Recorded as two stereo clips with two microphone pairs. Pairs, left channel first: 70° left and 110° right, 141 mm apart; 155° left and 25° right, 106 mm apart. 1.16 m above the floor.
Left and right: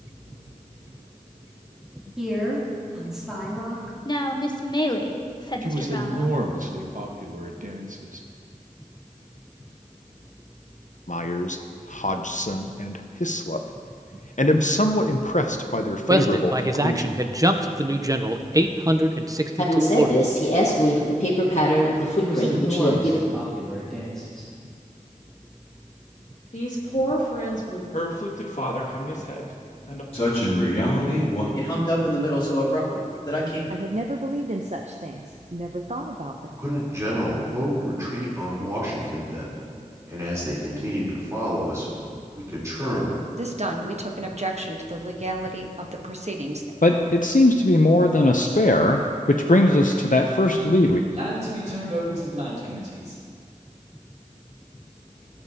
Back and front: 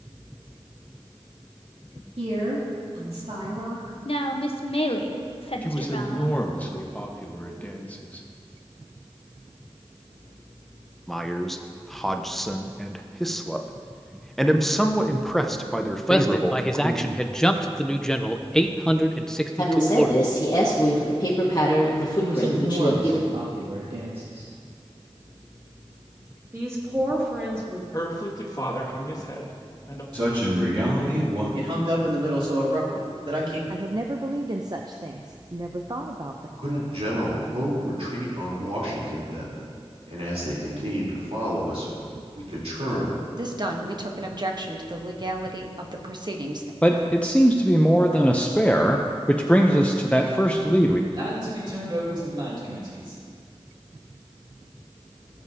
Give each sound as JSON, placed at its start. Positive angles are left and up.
{"t": 2.2, "sound": "a woman speaking", "azimuth_deg": -20, "distance_m": 2.5}
{"t": 4.0, "sound": "a woman speaking", "azimuth_deg": 130, "distance_m": 1.0}
{"t": 5.6, "sound": "a man speaking", "azimuth_deg": -130, "distance_m": 1.2}
{"t": 11.1, "sound": "a man speaking", "azimuth_deg": 65, "distance_m": 0.7}
{"t": 16.1, "sound": "a man speaking", "azimuth_deg": -125, "distance_m": 0.5}
{"t": 19.6, "sound": "a woman speaking", "azimuth_deg": 105, "distance_m": 1.1}
{"t": 22.2, "sound": "a man speaking", "azimuth_deg": -15, "distance_m": 1.5}
{"t": 26.5, "sound": "a woman speaking", "azimuth_deg": 40, "distance_m": 2.5}
{"t": 27.9, "sound": "a woman speaking", "azimuth_deg": 100, "distance_m": 1.3}
{"t": 30.1, "sound": "a man speaking", "azimuth_deg": 25, "distance_m": 1.5}
{"t": 31.5, "sound": "a man speaking", "azimuth_deg": 15, "distance_m": 2.5}
{"t": 33.7, "sound": "a woman speaking", "azimuth_deg": -70, "distance_m": 0.5}
{"t": 36.6, "sound": "a man speaking", "azimuth_deg": -40, "distance_m": 3.5}
{"t": 43.4, "sound": "a woman speaking", "azimuth_deg": -70, "distance_m": 1.0}
{"t": 46.8, "sound": "a man speaking", "azimuth_deg": 75, "distance_m": 0.6}
{"t": 51.1, "sound": "a man speaking", "azimuth_deg": -70, "distance_m": 2.5}